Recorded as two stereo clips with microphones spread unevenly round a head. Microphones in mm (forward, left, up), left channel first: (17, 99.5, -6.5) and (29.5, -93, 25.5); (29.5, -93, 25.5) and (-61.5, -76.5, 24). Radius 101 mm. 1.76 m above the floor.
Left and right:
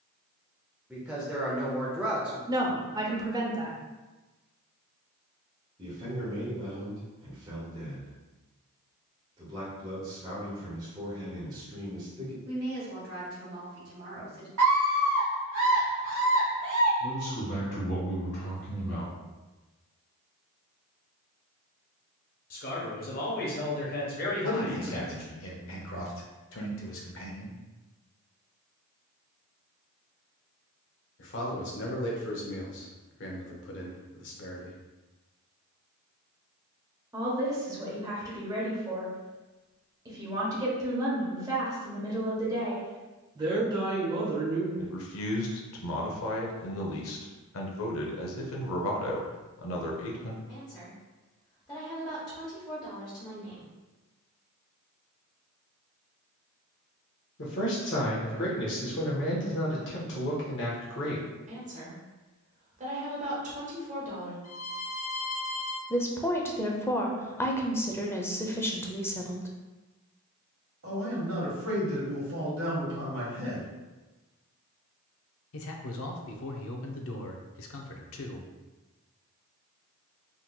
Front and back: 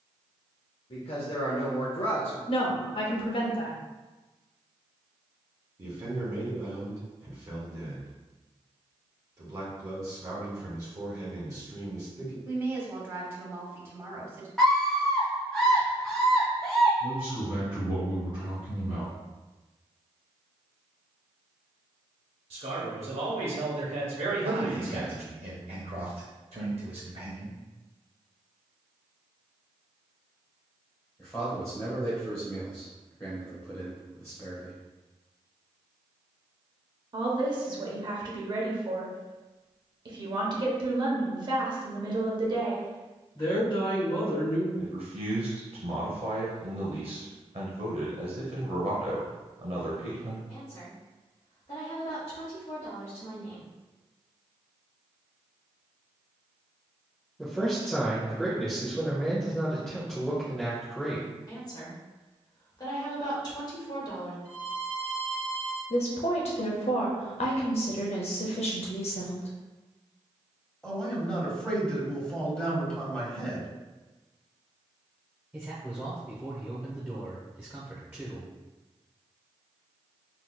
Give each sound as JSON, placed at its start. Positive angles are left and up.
{"t": 0.9, "sound": "a man speaking", "azimuth_deg": -5, "distance_m": 0.6}
{"t": 2.5, "sound": "a woman speaking", "azimuth_deg": -20, "distance_m": 0.7}
{"t": 5.8, "sound": "a man speaking", "azimuth_deg": -145, "distance_m": 1.0}
{"t": 12.4, "sound": "a woman speaking", "azimuth_deg": -125, "distance_m": 1.9}
{"t": 14.6, "sound": "a scream", "azimuth_deg": -90, "distance_m": 0.8}
{"t": 17.0, "sound": "a man speaking", "azimuth_deg": 100, "distance_m": 1.6}
{"t": 22.5, "sound": "a man speaking", "azimuth_deg": 145, "distance_m": 0.9}
{"t": 24.4, "sound": "a man speaking", "azimuth_deg": 125, "distance_m": 0.8}
{"t": 31.2, "sound": "a man speaking", "azimuth_deg": 65, "distance_m": 0.8}
{"t": 37.1, "sound": "a woman speaking", "azimuth_deg": -155, "distance_m": 1.0}
{"t": 43.4, "sound": "a woman speaking", "azimuth_deg": -25, "distance_m": 1.1}
{"t": 44.8, "sound": "a man speaking", "azimuth_deg": 120, "distance_m": 0.5}
{"t": 50.5, "sound": "a woman speaking", "azimuth_deg": 20, "distance_m": 1.1}
{"t": 57.4, "sound": "a man speaking", "azimuth_deg": 75, "distance_m": 1.0}
{"t": 61.5, "sound": "a woman speaking", "azimuth_deg": -45, "distance_m": 1.2}
{"t": 64.4, "sound": "a violin", "azimuth_deg": 40, "distance_m": 0.7}
{"t": 65.9, "sound": "a woman speaking", "azimuth_deg": 15, "distance_m": 0.5}
{"t": 70.8, "sound": "a man speaking", "azimuth_deg": -90, "distance_m": 1.6}
{"t": 75.5, "sound": "a man speaking", "azimuth_deg": 90, "distance_m": 0.5}